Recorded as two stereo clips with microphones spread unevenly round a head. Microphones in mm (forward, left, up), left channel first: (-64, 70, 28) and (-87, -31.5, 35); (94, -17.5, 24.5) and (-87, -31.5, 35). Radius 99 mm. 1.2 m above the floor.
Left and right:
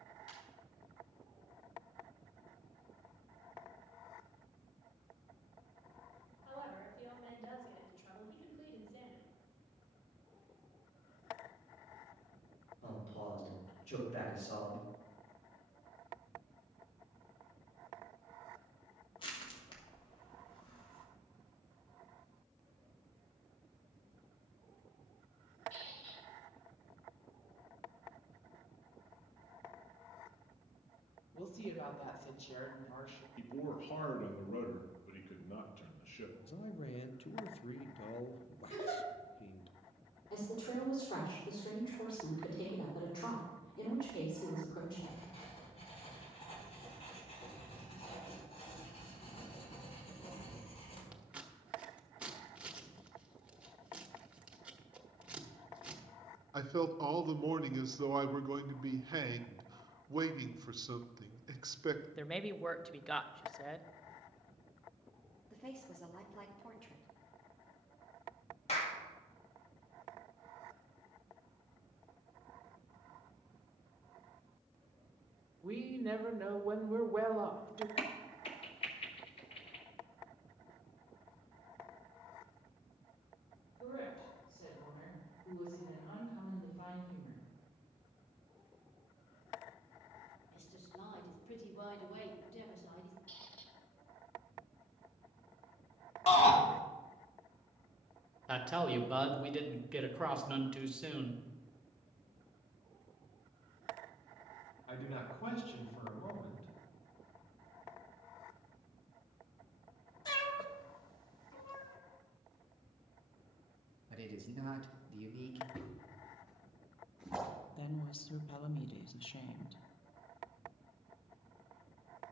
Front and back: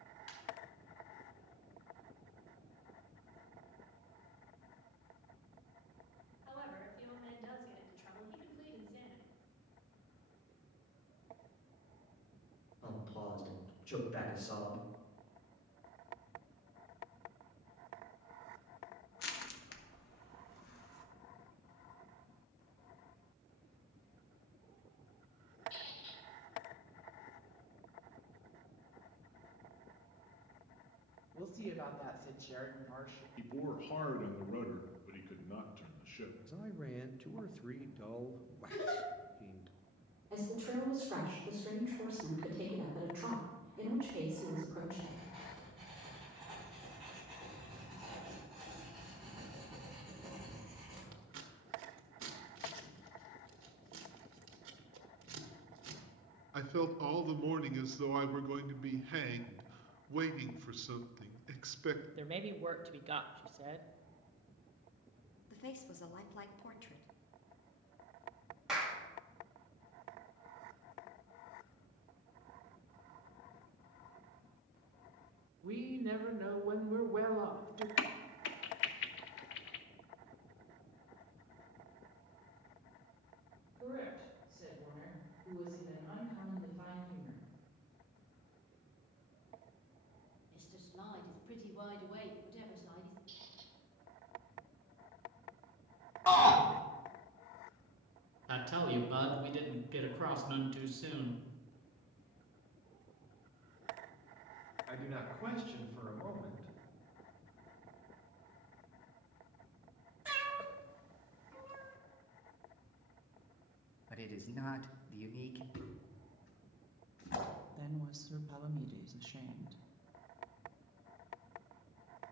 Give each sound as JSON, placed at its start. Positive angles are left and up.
{"t": 0.3, "sound": "a ringtone", "azimuth_deg": 10, "distance_m": 3.5}
{"t": 6.5, "sound": "a woman speaking", "azimuth_deg": 60, "distance_m": 5.0}
{"t": 12.8, "sound": "a man speaking", "azimuth_deg": 55, "distance_m": 3.0}
{"t": 19.2, "sound": "crushing", "azimuth_deg": 30, "distance_m": 1.1}
{"t": 25.7, "sound": "a squeak", "azimuth_deg": 35, "distance_m": 2.5}
{"t": 31.3, "sound": "a woman speaking", "azimuth_deg": 80, "distance_m": 1.6}
{"t": 33.4, "sound": "a man speaking", "azimuth_deg": 60, "distance_m": 1.3}
{"t": 36.4, "sound": "a man speaking", "azimuth_deg": 90, "distance_m": 0.6}
{"t": 38.7, "sound": "a giggle", "azimuth_deg": 45, "distance_m": 6.0}
{"t": 40.3, "sound": "a woman speaking", "azimuth_deg": 105, "distance_m": 3.0}
{"t": 45.0, "sound": "writing", "azimuth_deg": 95, "distance_m": 4.0}
{"t": 51.1, "sound": "scissors", "azimuth_deg": 180, "distance_m": 1.2}
{"t": 56.5, "sound": "a man speaking", "azimuth_deg": -155, "distance_m": 0.7}
{"t": 62.2, "sound": "a man speaking", "azimuth_deg": 155, "distance_m": 0.7}
{"t": 65.5, "sound": "a woman speaking", "azimuth_deg": -5, "distance_m": 1.1}
{"t": 68.7, "sound": "a clap", "azimuth_deg": 100, "distance_m": 1.6}
{"t": 75.6, "sound": "a woman speaking", "azimuth_deg": -170, "distance_m": 1.1}
{"t": 78.0, "sound": "a crack", "azimuth_deg": 30, "distance_m": 0.6}
{"t": 83.8, "sound": "a woman speaking", "azimuth_deg": 100, "distance_m": 3.5}
{"t": 90.5, "sound": "a woman speaking", "azimuth_deg": 65, "distance_m": 2.0}
{"t": 93.3, "sound": "a squeak", "azimuth_deg": 150, "distance_m": 1.6}
{"t": 96.3, "sound": "a shout", "azimuth_deg": 85, "distance_m": 2.0}
{"t": 98.5, "sound": "a man speaking", "azimuth_deg": 175, "distance_m": 1.4}
{"t": 104.9, "sound": "a man speaking", "azimuth_deg": 100, "distance_m": 2.5}
{"t": 110.2, "sound": "a cat meowing", "azimuth_deg": 110, "distance_m": 0.9}
{"t": 114.1, "sound": "a man speaking", "azimuth_deg": -70, "distance_m": 1.0}
{"t": 115.7, "sound": "a thud", "azimuth_deg": -20, "distance_m": 3.0}
{"t": 117.8, "sound": "a woman speaking", "azimuth_deg": 110, "distance_m": 0.6}